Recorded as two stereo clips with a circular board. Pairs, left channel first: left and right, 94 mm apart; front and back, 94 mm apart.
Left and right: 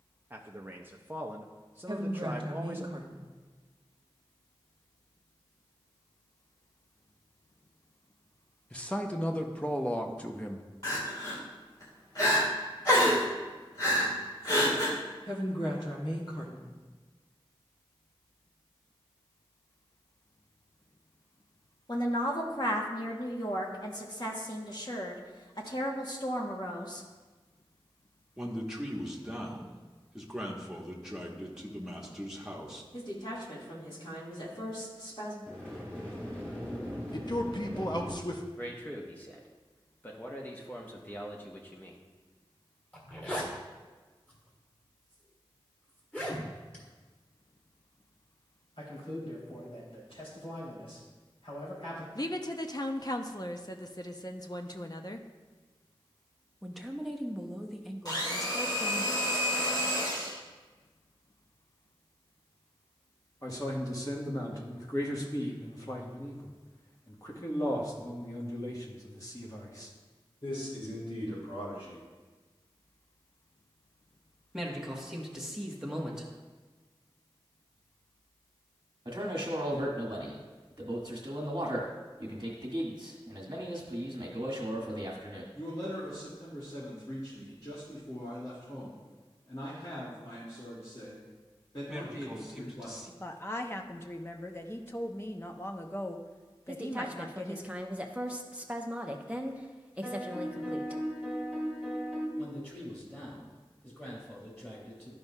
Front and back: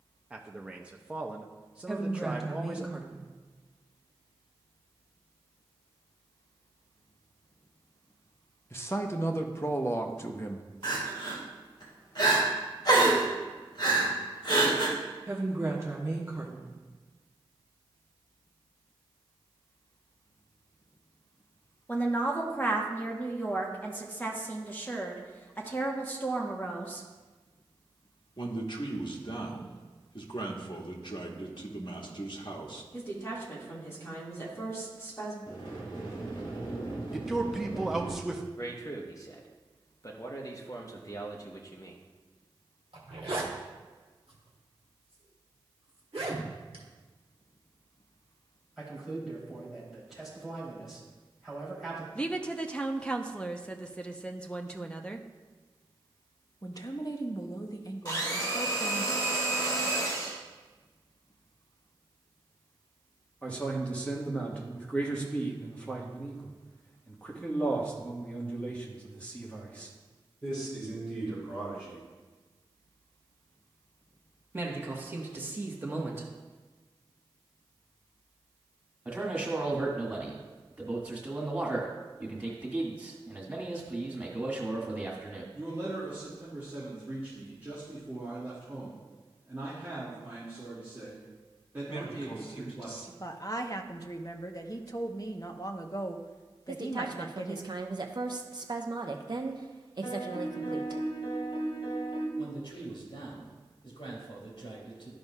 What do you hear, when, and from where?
0.3 s a man speaking: 120° right, 0.5 m
1.9 s a woman speaking: 95° right, 1.1 m
8.7 s a man speaking: 30° left, 0.6 m
10.8 s crying: 40° left, 1.9 m
15.3 s a woman speaking: 120° left, 1.1 m
21.9 s a woman speaking: 65° left, 1.0 m
28.4 s a man speaking: 5° right, 1.1 m
32.9 s a woman speaking: 60° left, 1.9 m
35.5 s a sliding door: 20° left, 1.7 m
37.1 s a man speaking: 95° left, 0.6 m
38.6 s a man speaking: 30° left, 0.8 m
42.9 s a zipper: 165° left, 1.6 m
48.8 s a man speaking: 95° left, 3 m
52.1 s a woman speaking: 75° left, 0.5 m
56.6 s a woman speaking: straight ahead, 0.7 m
58.0 s a blender: 50° left, 1.4 m
63.4 s a man speaking: 70° left, 1.2 m
70.4 s a man speaking: 80° left, 3.5 m
74.5 s a man speaking: 170° right, 1.0 m
79.0 s a man speaking: 120° right, 1.8 m
85.5 s a man speaking: 115° left, 2.0 m
91.9 s a man speaking: straight ahead, 1.6 m
93.2 s a woman speaking: 35° left, 0.6 m
96.7 s a woman speaking: 160° right, 0.7 m
100.0 s a piano: 5° left, 1.7 m
102.4 s a man speaking: 25° left, 3 m